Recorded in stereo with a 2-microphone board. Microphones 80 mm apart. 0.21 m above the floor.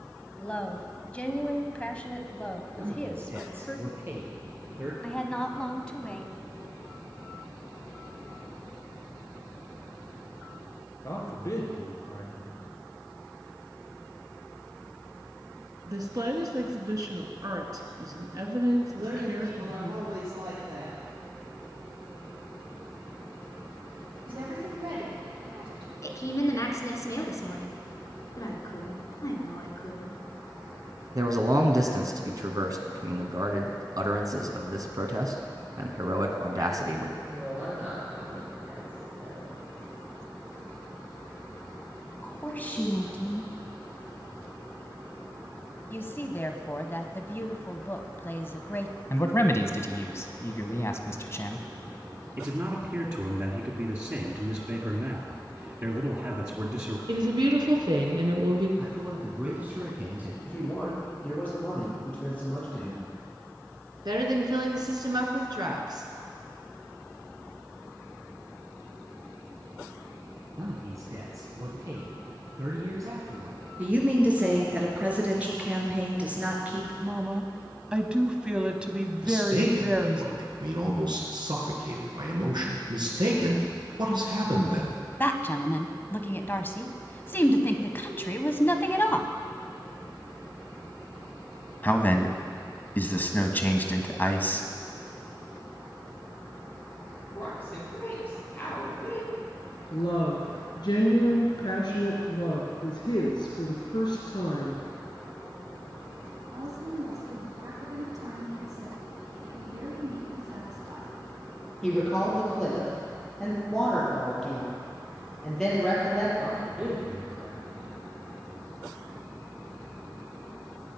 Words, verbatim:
Love, genuine, passionate love was his. Yes. Certain Kate. I had not long to wait. God forbid. Displaying this exhibition of art is an evidence of inherent always like that. Is everything ready? It came in the Maximus mail this morning. Not a coup. I am not a coup. There was a long distance to be traversed between the guarded utterances of this protest and heroic audacity. Of course she won't. You see, therefore, that the beautiful book plays a great... And what remedies did he use? Eagerly asked Mister Chen. It did not appear to him that he could be the same to Miss Baker now. Their little habits were disordered. It is a beautiful thing, and it will be one of the greatest hurricanes. If he won, there was money, which meant so much to him. Better than filling the system up with drugs. None of these debts were paid thirty years afterward. Do you mean to say that a presidential campaign does not keep Mama? I do feel it to be very, Statement. very... Made almost suffocated by emotion. Mistaken? What has happened then? That gentleman, looking at Darcy, seemed to think the country was nothing at all. How then is the snow changed into ice? Rocks and grapes, how big? Love, genuine, passionate love was his for the first time. He recalled the cliff, and waterfall came up, and then recollected.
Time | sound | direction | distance
0.4 | a woman speaking | 15° left (ahead or behind) | 1.2 m
2.8 | a man speaking | 30° right (ahead or behind) | 3.5 m
5.0 | a woman speaking | 10° left (ahead or behind) | 1.4 m
11.0 | a man speaking | 40° left (ahead or behind) | 3.5 m
15.9 | a woman speaking | 50° right (ahead or behind) | 2.5 m
18.9 | a man speaking | 70° right (ahead or behind) | 5 m
24.3 | a woman speaking | 80° right | 7 m
26.0 | a woman speaking | 40° left (ahead or behind) | 2 m
28.4 | a woman speaking | 50° left (ahead or behind) | 2.5 m
31.1 | a man speaking | 50° right (ahead or behind) | 1.9 m
37.2 | a woman speaking | 20° right (ahead or behind) | 5 m
42.2 | a woman speaking | 20° left (ahead or behind) | 1.5 m
45.9 | a woman speaking | 25° left (ahead or behind) | 1.0 m
49.1 | a man speaking | 35° left (ahead or behind) | 1.3 m
52.4 | a man speaking | 35° right (ahead or behind) | 2 m
57.1 | a woman speaking | 65° right (ahead or behind) | 2 m
58.8 | a man speaking | 20° right (ahead or behind) | 2.5 m
60.4 | a man speaking | 20° left (ahead or behind) | 4.5 m
64.0 | a woman speaking | 60° right (ahead or behind) | 2.5 m
70.6 | a man speaking | 45° right (ahead or behind) | 1.8 m
73.8 | a woman speaking | 15° right (ahead or behind) | 3.5 m
77.0 | a woman speaking | 10° right (ahead or behind) | 1.0 m
79.2 | a man speaking | 65° right (ahead or behind) | 3.5 m
85.2 | a woman speaking | 25° left (ahead or behind) | 1.0 m
91.8 | a man speaking | 20° left (ahead or behind) | 1.3 m
97.3 | a woman speaking | 25° left (ahead or behind) | 5.5 m
99.9 | a woman speaking | 65° left (ahead or behind) | 3 m
106.5 | a woman speaking | 55° right (ahead or behind) | 5.5 m
111.8 | a woman speaking | 10° left (ahead or behind) | 5.5 m
116.4 | a man speaking | 15° right (ahead or behind) | 5.5 m